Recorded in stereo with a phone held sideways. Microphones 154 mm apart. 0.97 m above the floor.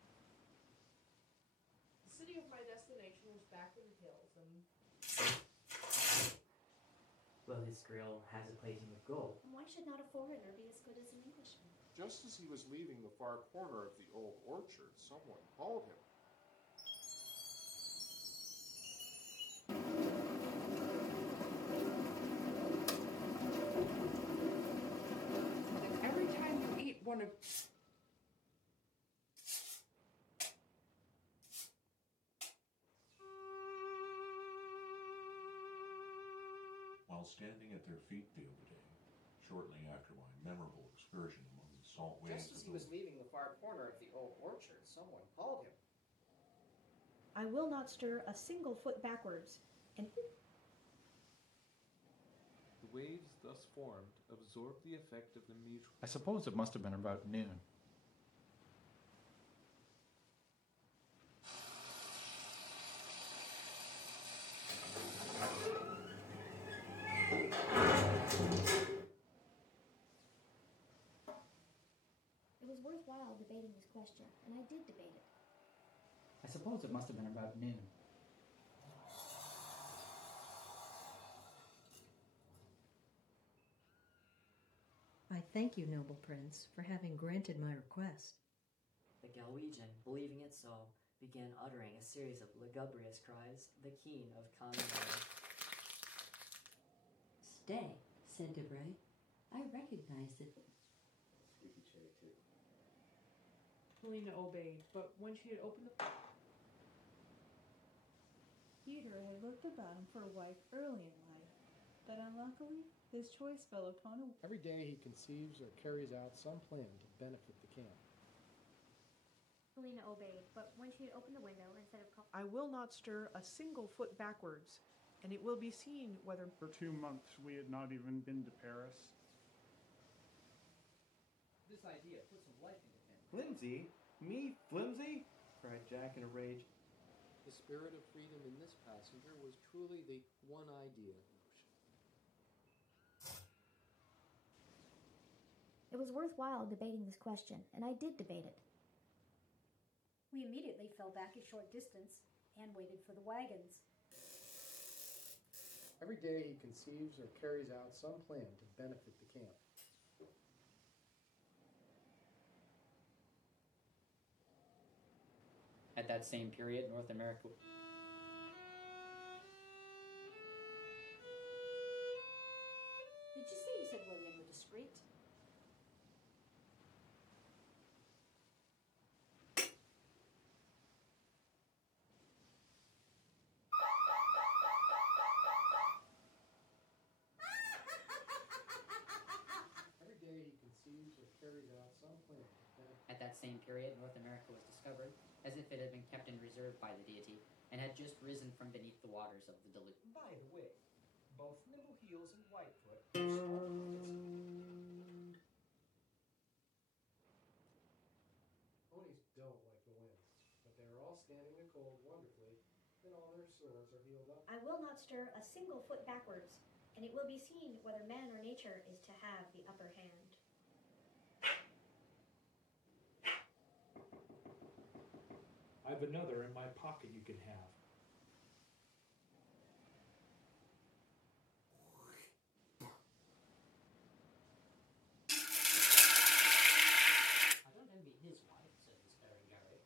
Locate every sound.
2.0 s a woman speaking: 50° left (ahead or behind), 4.5 m
5.0 s tearing paper: 50° left (ahead or behind), 1.5 m
7.5 s a man speaking: 15° left (ahead or behind), 1.9 m
9.4 s a woman speaking: 50° left (ahead or behind), 2.5 m
11.9 s a man speaking: 25° right (ahead or behind), 1.1 m
16.8 s a chime: 5° left (ahead or behind), 4 m
19.7 s dishes clattering: 20° left (ahead or behind), 0.9 m
25.8 s a woman speaking: 60° left (ahead or behind), 1.4 m
27.4 s tearing paper: 80° left, 3.5 m
29.6 s tearing paper: 45° left (ahead or behind), 3 m
33.2 s a violin: 30° left (ahead or behind), 2.0 m
37.1 s a man speaking: 50° left (ahead or behind), 4.5 m
42.3 s a man speaking: 85° left, 2 m
47.4 s a woman speaking: 40° right (ahead or behind), 0.9 m
50.2 s a cowbell: 55° left (ahead or behind), 1.0 m
52.8 s a man speaking: 30° left (ahead or behind), 0.9 m
56.0 s a man speaking: 5° left (ahead or behind), 0.7 m
61.4 s frying: 30° right (ahead or behind), 1.4 m
64.7 s a sliding door: 15° right (ahead or behind), 1.2 m
71.3 s a cupboard door: 45° left (ahead or behind), 0.8 m
72.6 s a woman speaking: 60° left (ahead or behind), 1.4 m
76.4 s a man speaking: 60° left (ahead or behind), 1.1 m
78.6 s a sliding door: 40° left (ahead or behind), 1.0 m
85.3 s a woman speaking: 70° left (ahead or behind), 0.8 m
89.2 s a man speaking: 15° left (ahead or behind), 1.6 m
94.7 s crumpling: 10° right (ahead or behind), 0.7 m
97.4 s a woman speaking: 55° left (ahead or behind), 1.1 m
100.6 s a squeak: 35° left (ahead or behind), 2.5 m
104.0 s a woman speaking: 55° left (ahead or behind), 1.6 m
106.0 s a gunshot: 40° left (ahead or behind), 0.7 m
108.9 s a woman speaking: 35° right (ahead or behind), 1.1 m
114.4 s a man speaking: 45° left (ahead or behind), 0.6 m
119.8 s a woman speaking: 15° right (ahead or behind), 1.3 m
122.3 s a woman speaking: centre (ahead or behind), 0.6 m
126.6 s a man speaking: 5° right (ahead or behind), 0.7 m
131.7 s a man speaking: 65° left (ahead or behind), 3.5 m
133.3 s a man speaking: 65° left (ahead or behind), 1.0 m
137.4 s a man speaking: 30° left (ahead or behind), 1.0 m
143.2 s chopping: 20° left (ahead or behind), 0.9 m
145.9 s a woman speaking: 15° right (ahead or behind), 0.6 m
150.3 s a woman speaking: 10° left (ahead or behind), 1.4 m
154.1 s crushing: centre (ahead or behind), 5 m
156.0 s a man speaking: 20° left (ahead or behind), 1.2 m
159.8 s a clunk: 75° left (ahead or behind), 2.5 m
166.0 s a man speaking: 50° right (ahead or behind), 1.0 m
167.6 s a violin: 35° left (ahead or behind), 5.5 m
173.3 s a woman speaking: 15° right (ahead or behind), 1.6 m
179.6 s breaking glass: 5° left (ahead or behind), 4.5 m
183.7 s an alarm: 40° left (ahead or behind), 4.5 m
187.4 s laughter: 15° left (ahead or behind), 3 m
190.0 s a man speaking: 5° right (ahead or behind), 1.9 m
193.1 s a man speaking: 55° left (ahead or behind), 1.4 m
200.0 s a man speaking: 60° left (ahead or behind), 2.5 m
203.1 s a guitar: 50° left (ahead or behind), 1.0 m
208.9 s a man speaking: 20° left (ahead or behind), 5.5 m
214.5 s a woman speaking: 50° left (ahead or behind), 2.5 m
221.4 s a whoosh: 60° left (ahead or behind), 3.5 m
223.9 s knocking: 65° left (ahead or behind), 3.5 m
225.8 s a man speaking: 65° left (ahead or behind), 2 m
231.7 s throat clearing: 20° right (ahead or behind), 2 m
235.3 s frying: centre (ahead or behind), 0.6 m
237.6 s a man speaking: 55° left (ahead or behind), 5.5 m